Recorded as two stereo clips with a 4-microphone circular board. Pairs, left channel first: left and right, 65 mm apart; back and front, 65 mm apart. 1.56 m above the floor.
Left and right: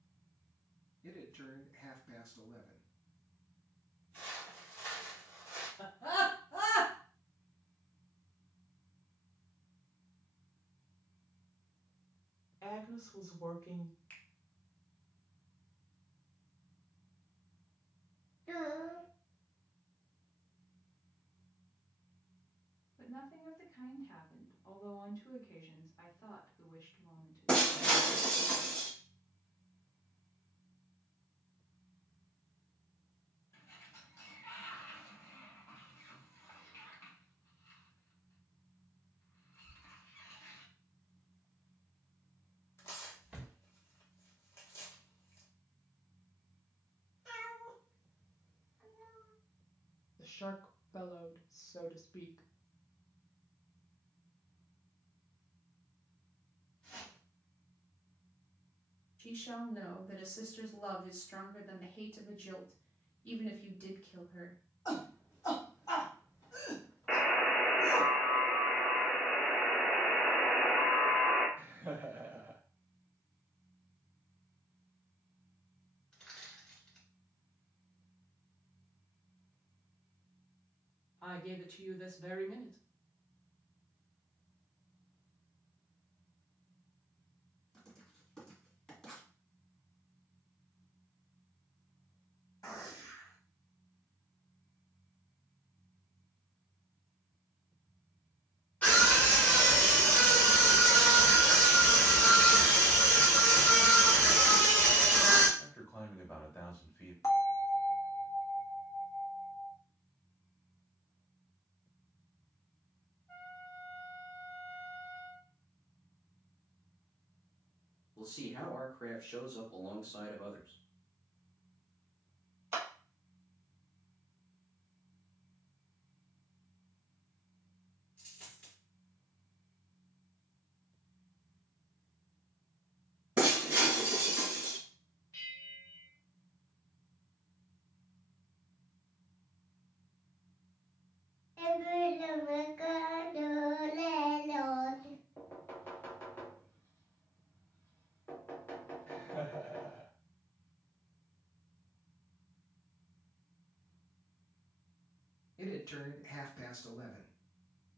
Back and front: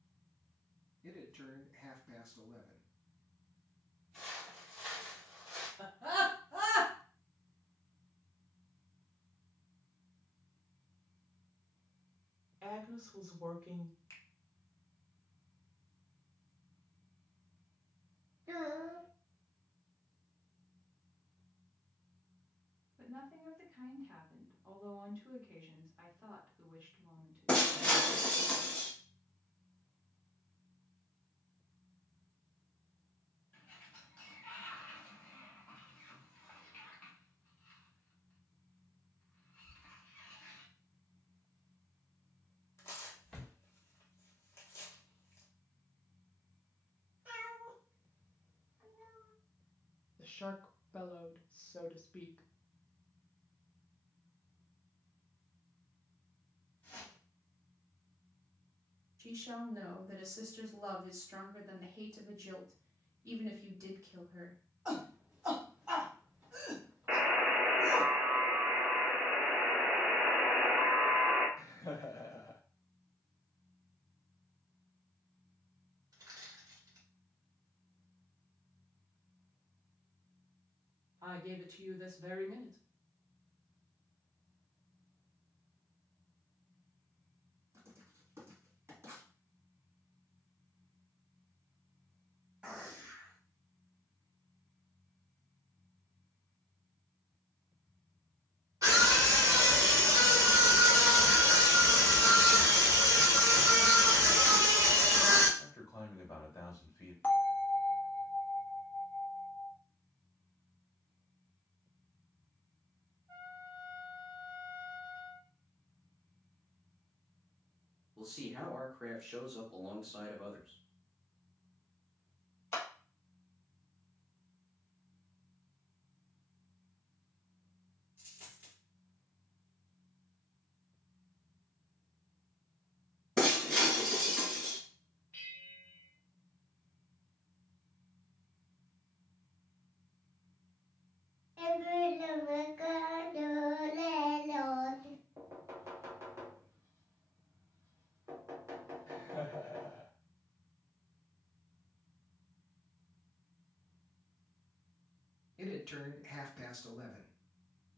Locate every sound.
1.0 s a man speaking: 75° left, 1.9 m
4.1 s footsteps: 105° left, 1.7 m; by 5.7 s 80° left, 2 m
5.8 s a scream: 75° left, 1.1 m
12.6 s a woman speaking: 65° left, 1.6 m
14.1 s a finger snap: 155° left, 0.6 m
18.5 s a child speaking: 20° left, 0.5 m
23.0 s a woman speaking: 65° left, 1.4 m
27.5 s breaking glass: 140° left, 0.8 m
33.5 s a sliding door: 115° left, 1.0 m
39.6 s a thud: 115° right, 0.8 m
42.8 s tearing paper: 135° left, 0.9 m
47.2 s a cat meowing: 10° right, 1.3 m
50.2 s a woman speaking: 115° left, 0.5 m
56.8 s a whoosh: 150° left, 1.2 m
59.2 s a woman speaking: 30° left, 1.6 m
64.8 s a shout: 75° left, 1.9 m
67.1 s a buzzer: 30° left, 0.9 m
71.6 s laughter: 150° right, 0.6 m
76.1 s crushing: 15° left, 1.6 m
81.2 s a woman speaking: 20° left, 1.5 m
87.7 s writing: 15° left, 1.9 m
92.6 s a gunshot: 70° left, 1.8 m
98.8 s a scream: 25° left, 1.4 m
105.6 s a man speaking: 150° left, 1.1 m
107.2 s a bell: 120° left, 0.6 m
113.3 s a trumpet: 20° left, 1.7 m
118.2 s a man speaking: 85° left, 0.9 m
122.7 s a clap: 135° right, 0.6 m
128.2 s a dropped coin: 35° left, 1.3 m
133.4 s breaking glass: 110° right, 1.5 m
135.3 s a bell: 125° left, 0.7 m
141.6 s singing: 45° left, 2.0 m
145.4 s knocking: 35° left, 0.8 m
149.1 s laughter: 155° left, 1.2 m
155.6 s a man speaking: 95° left, 1.4 m